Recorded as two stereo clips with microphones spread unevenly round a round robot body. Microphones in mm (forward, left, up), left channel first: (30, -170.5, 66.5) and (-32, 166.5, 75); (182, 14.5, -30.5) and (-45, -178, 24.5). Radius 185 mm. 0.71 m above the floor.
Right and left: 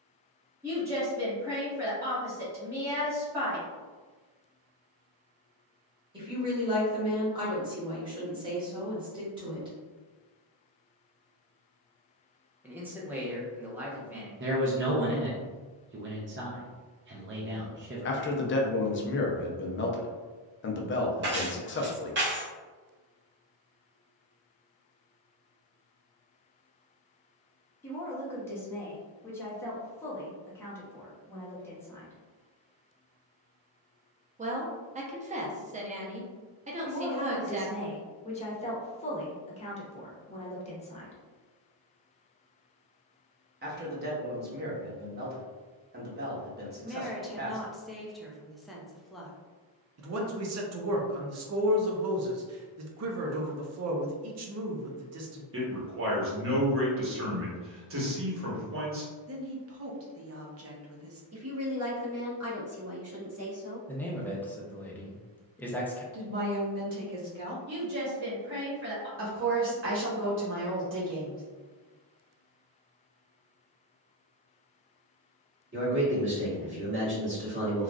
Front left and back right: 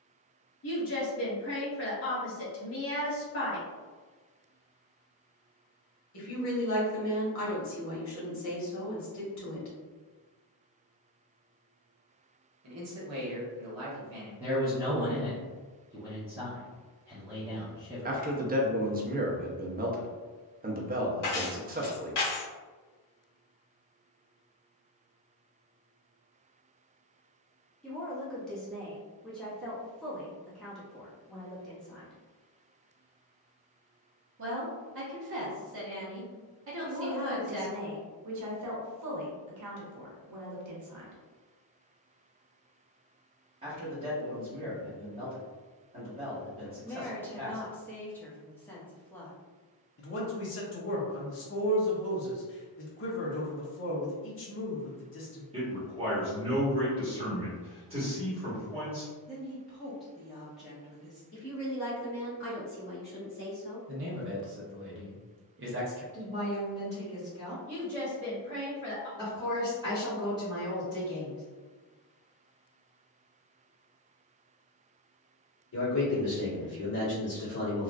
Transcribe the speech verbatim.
You've just been praying for the opposite to me out of spite." "If you really like the man, I don't see why you shouldn't say so and stick to it." An instant later, when the light had vanished, There was no one in it. He went inside and lay down, shivering. After the dead woman's mirror had been melted and the bell had been successfully He wore a look of dismay, which I felt fully accounted for when I looked inside. "Well, I confess," said Annie, "I don't He see wore a how look of exactly." dismay, which I felt fully accounted for when I looked inside. After the dead woman's mirror had been melted and the bell had been successfully Marriage had cast, not saved her from the sense of flight. At once we set to work on the scores of hoses that quivered over the floor with each move of the distant. It requires no great discernment to see from whence. Then he poked the object with his. "If you really like the man, I don't see why you shouldn't say so." "The name of it," said the lady, "is Excalibur." "Did my young men take his scalp?" "You've just been praying for the op-" "Of course, I shall go to my old diggings." "You are greatly mistaken if you imagine that Stefani will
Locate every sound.
0.6 s a woman speaking: 20° left, 1.6 m
6.1 s a woman speaking: 25° left, 1.5 m
12.6 s a man speaking: 175° right, 0.9 m
14.4 s a man speaking: 125° left, 0.6 m
18.1 s a man speaking: 85° right, 0.6 m
21.2 s keys jangling: 40° left, 0.9 m
27.8 s a woman speaking: 15° right, 1.0 m
34.4 s a woman speaking: 165° left, 0.7 m
36.8 s a woman speaking: 145° right, 0.9 m
43.6 s a man speaking: 145° left, 1.1 m
46.8 s a woman speaking: 5° left, 0.6 m
50.0 s a man speaking: 65° left, 0.7 m
55.5 s a man speaking: 140° left, 1.1 m
59.3 s a woman speaking: 115° left, 0.8 m
61.3 s a woman speaking: 65° left, 1.4 m
63.9 s a man speaking: 155° right, 0.7 m
66.1 s a woman speaking: 95° left, 1.4 m
67.7 s a woman speaking: 145° left, 1.4 m
69.2 s a woman speaking: 135° left, 1.1 m
75.7 s a man speaking: 50° left, 1.9 m